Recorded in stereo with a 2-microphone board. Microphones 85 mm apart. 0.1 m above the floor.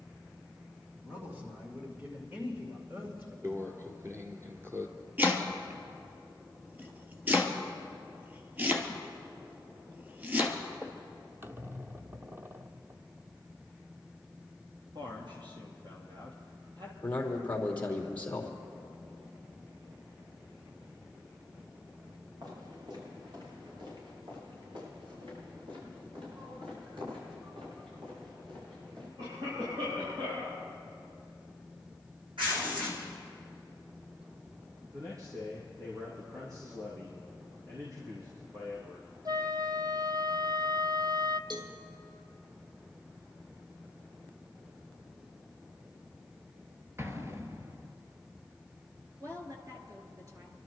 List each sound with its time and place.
1.0 s a man speaking: 25° right (ahead or behind), 5 m; by 3.3 s 30° right (ahead or behind), 7.5 m
3.4 s a microwave: 30° right (ahead or behind), 1.4 m
5.2 s chopping: 20° right (ahead or behind), 1.5 m
11.4 s a squeak: 30° right (ahead or behind), 0.6 m
14.9 s a man speaking: 60° right (ahead or behind), 3 m
17.0 s a man speaking: 20° left (ahead or behind), 2.5 m
22.4 s footsteps: 60° right (ahead or behind), 6 m; by 29.1 s 85° right, 12 m
29.2 s a cough: 70° right (ahead or behind), 6.5 m
32.4 s tearing paper: 70° right (ahead or behind), 3.5 m
34.9 s a man speaking: 45° right (ahead or behind), 3.5 m
39.2 s a flute: 55° right (ahead or behind), 0.6 m
41.5 s a cowbell: 65° right (ahead or behind), 1.6 m
47.0 s an explosion: 35° right (ahead or behind), 1.0 m
49.2 s a woman speaking: 40° right (ahead or behind), 2 m